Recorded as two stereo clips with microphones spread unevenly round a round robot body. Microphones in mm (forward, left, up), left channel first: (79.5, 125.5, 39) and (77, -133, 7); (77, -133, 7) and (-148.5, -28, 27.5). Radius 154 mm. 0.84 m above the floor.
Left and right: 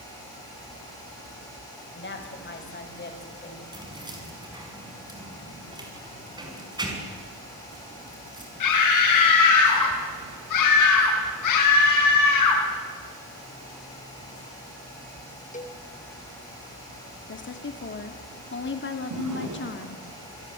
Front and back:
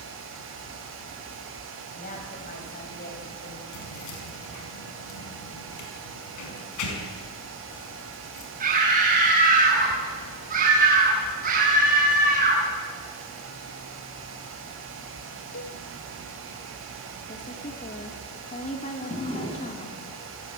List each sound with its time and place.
1.9 s a woman speaking: 40° left, 4.5 m; by 3.6 s 35° left, 6 m
3.7 s keys jangling: 15° right, 6 m
8.6 s a scream: 90° left, 7 m
15.5 s a cowbell: 25° left, 2.5 m
17.3 s a woman speaking: 40° left, 1.8 m
19.1 s a drawer: 95° right, 5 m